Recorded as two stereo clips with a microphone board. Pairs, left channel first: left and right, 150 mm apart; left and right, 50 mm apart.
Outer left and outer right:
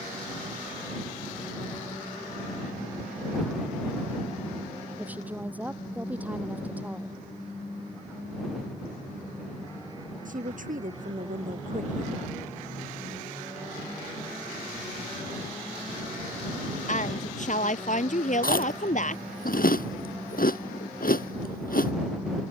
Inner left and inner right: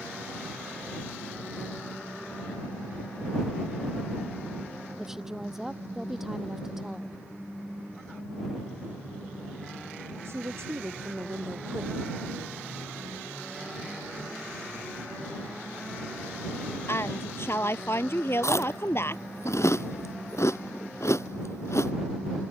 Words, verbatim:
If she joins up, there'll be time enough to tell her. She retreated from the window quickly. And shall I find you here when I come back?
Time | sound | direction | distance
5.0 | a woman speaking | 10° right (ahead or behind) | ?
10.2 | a woman speaking | 60° right (ahead or behind) | ?
16.9 | a woman speaking | 60° left (ahead or behind) | ?
18.4 | chewing | 75° left (ahead or behind) | ?